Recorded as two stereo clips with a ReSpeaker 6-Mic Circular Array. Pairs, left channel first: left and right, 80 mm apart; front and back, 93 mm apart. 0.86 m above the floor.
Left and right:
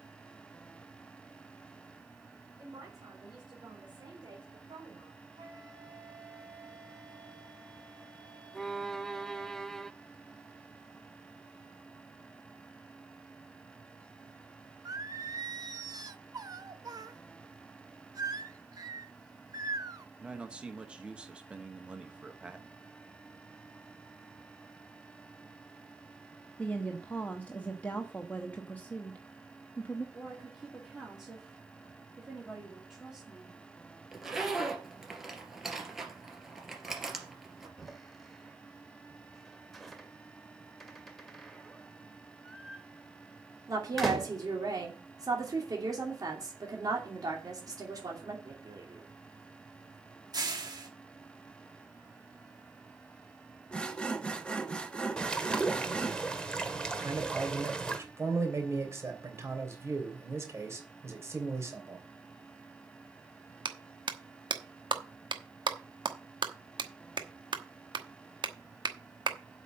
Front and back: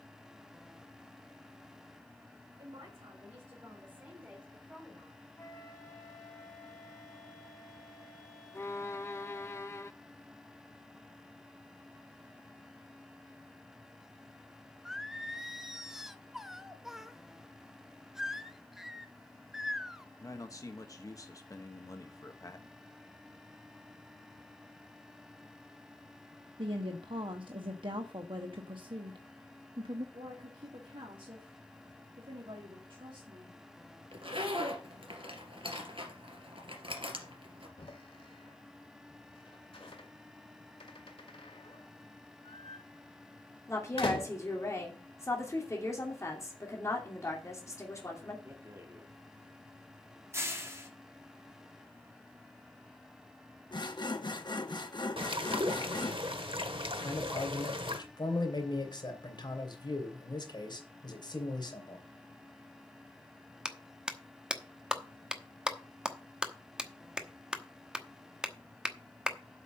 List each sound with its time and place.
2.6 s a man speaking: 145° right, 3 m; by 5.2 s 95° right, 3.5 m
5.3 s a flute: 65° right, 4.5 m
8.5 s a violin: 5° left, 0.6 m
14.8 s singing: 95° right, 0.7 m
20.2 s a man speaking: 20° right, 1.2 m
26.6 s a woman speaking: 160° left, 0.9 m
30.1 s a woman speaking: 170° right, 2 m
34.1 s a zipper: 175° right, 2.5 m
37.8 s a door slam: straight ahead, 1.9 m
43.7 s a woman speaking: 55° right, 2.5 m
48.5 s a rattle: 120° right, 1.7 m
53.7 s sawing: 15° left, 1.0 m
55.2 s a bird: 165° left, 1.2 m
57.0 s a man speaking: 35° right, 3 m
63.6 s a clap: 100° right, 1.0 m